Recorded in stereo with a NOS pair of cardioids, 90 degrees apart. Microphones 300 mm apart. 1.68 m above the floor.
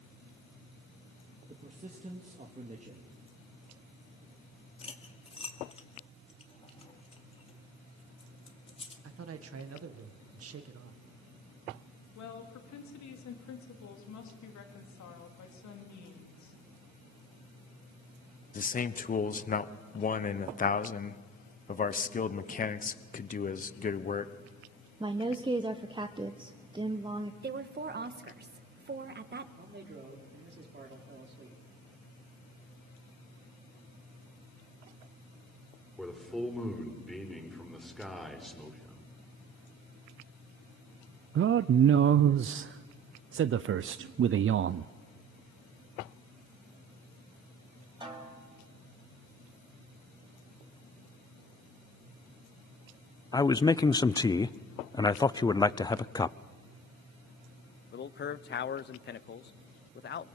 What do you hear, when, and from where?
1.5 s a man speaking: 25° right, 2.5 m
4.8 s cutlery clinking: 20° left, 2.5 m
9.0 s a man speaking: 50° right, 1.9 m
12.2 s a woman speaking: 65° left, 3.5 m
18.6 s a man speaking: 25° left, 1.1 m
25.0 s a woman speaking: 15° right, 1.0 m
27.4 s a woman speaking: 35° right, 1.7 m
29.6 s a man speaking: 35° right, 5 m
36.0 s a man speaking: straight ahead, 4.5 m
41.4 s a man speaking: 45° right, 0.5 m
48.0 s a snare drum: 15° right, 4.5 m
53.3 s a man speaking: 15° left, 0.7 m
57.9 s a man speaking: 35° left, 0.8 m